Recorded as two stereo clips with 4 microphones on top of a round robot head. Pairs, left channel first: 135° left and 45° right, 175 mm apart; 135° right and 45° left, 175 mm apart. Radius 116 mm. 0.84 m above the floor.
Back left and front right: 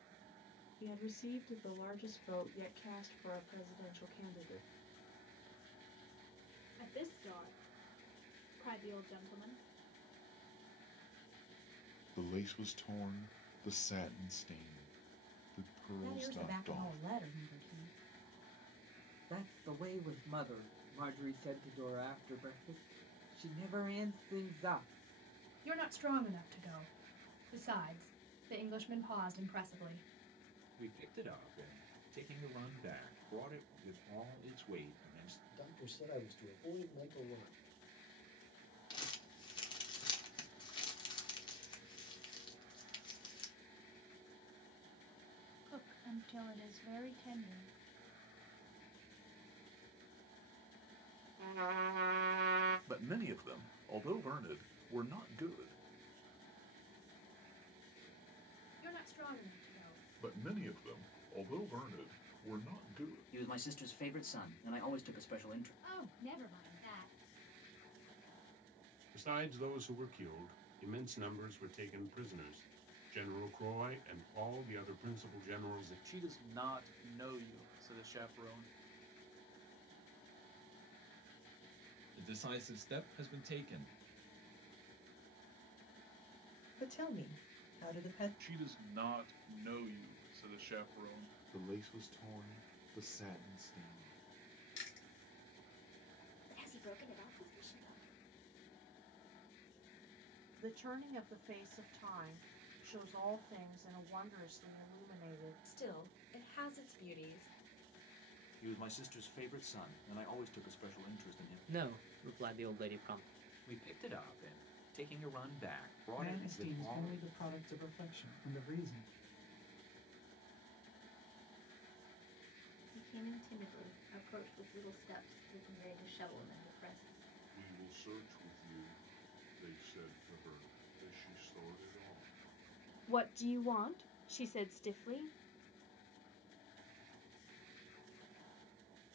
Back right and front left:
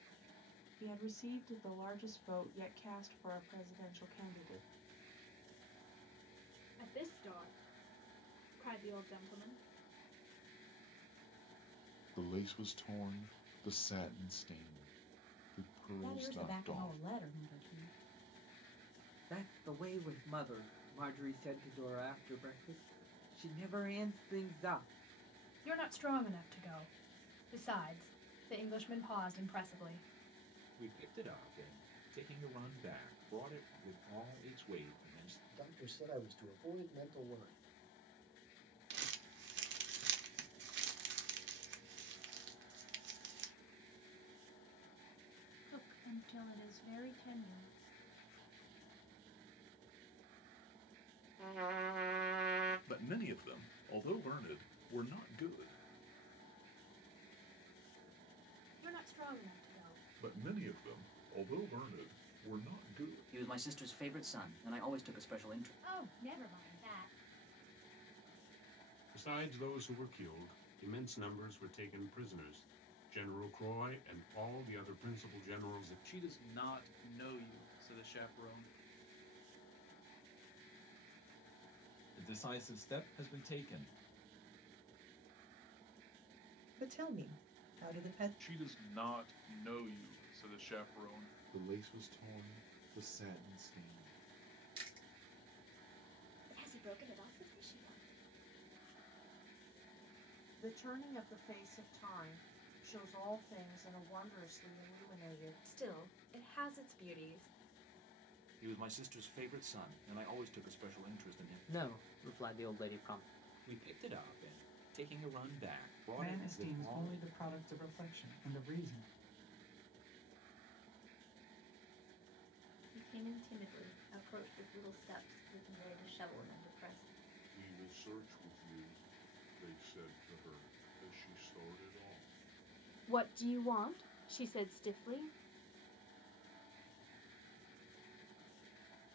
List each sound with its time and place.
0.8 s a woman speaking: 155° left, 1.7 m
6.8 s a woman speaking: 175° left, 1.1 m
12.2 s a man speaking: 170° left, 0.7 m
16.0 s a woman speaking: 75° right, 1.2 m
19.3 s a man speaking: 35° right, 1.0 m
25.6 s a woman speaking: 50° right, 1.3 m
30.8 s a man speaking: 15° right, 0.7 m
35.5 s a man speaking: 105° left, 1.6 m
38.9 s crumpling: 70° left, 0.7 m
45.7 s a woman speaking: 130° right, 1.0 m
51.4 s a trumpet: 40° right, 1.2 m
52.9 s a man speaking: 115° right, 0.8 m
58.8 s a woman speaking: 110° left, 1.3 m
60.2 s a man speaking: 50° left, 0.9 m
63.3 s a man speaking: 130° left, 1.3 m
65.8 s a woman speaking: 130° left, 1.4 m
69.1 s a man speaking: 85° right, 1.4 m
76.0 s a man speaking: 115° right, 0.8 m
82.2 s a man speaking: 60° right, 1.0 m
86.8 s a woman speaking: 90° left, 1.2 m
88.4 s a man speaking: 50° right, 0.8 m
91.5 s a man speaking: 50° left, 0.7 m
94.8 s chewing: 105° left, 1.4 m
96.5 s a woman speaking: 100° left, 1.4 m
100.6 s a woman speaking: 70° right, 1.0 m
105.7 s a woman speaking: 140° left, 1.6 m
108.6 s a man speaking: 85° left, 0.8 m
111.7 s a man speaking: 65° right, 0.6 m
113.7 s a man speaking: 55° left, 0.8 m
116.2 s a man speaking: 150° left, 1.6 m
122.9 s a woman speaking: 145° left, 1.7 m
127.5 s a man speaking: 35° right, 1.1 m
133.1 s a woman speaking: 175° left, 0.5 m